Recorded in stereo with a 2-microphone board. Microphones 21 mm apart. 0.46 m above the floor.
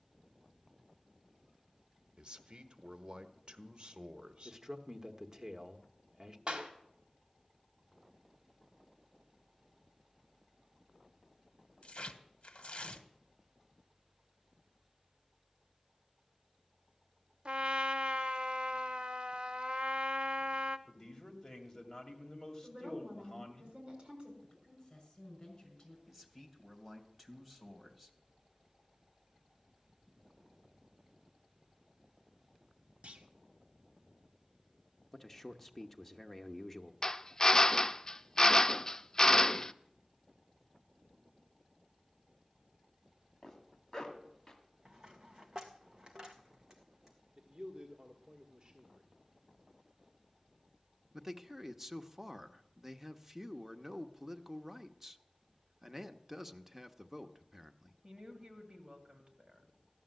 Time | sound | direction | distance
2.2 | a man speaking | 50° right (ahead or behind) | 1.2 m
4.5 | a man speaking | 30° right (ahead or behind) | 1.3 m
6.5 | a clap | 45° right (ahead or behind) | 2 m
11.8 | tearing paper | 55° left (ahead or behind) | 1.3 m
17.4 | a trumpet | 55° right (ahead or behind) | 0.9 m
20.9 | a man speaking | 25° left (ahead or behind) | 2.5 m
22.6 | a woman speaking | 40° right (ahead or behind) | 5.5 m
24.4 | a woman speaking | 35° left (ahead or behind) | 6 m
26.1 | a man speaking | 5° right (ahead or behind) | 2.5 m
33.0 | a clunk | 60° right (ahead or behind) | 1.5 m
35.1 | a man speaking | 10° left (ahead or behind) | 0.8 m
37.0 | a drill | 25° left (ahead or behind) | 0.5 m
43.4 | a zipper | 25° left (ahead or behind) | 2.5 m
44.9 | a dropped coin | 25° right (ahead or behind) | 1.9 m
47.4 | a man speaking | 35° right (ahead or behind) | 1.4 m
51.1 | a man speaking | 20° right (ahead or behind) | 0.9 m
58.0 | a woman speaking | 35° right (ahead or behind) | 2.5 m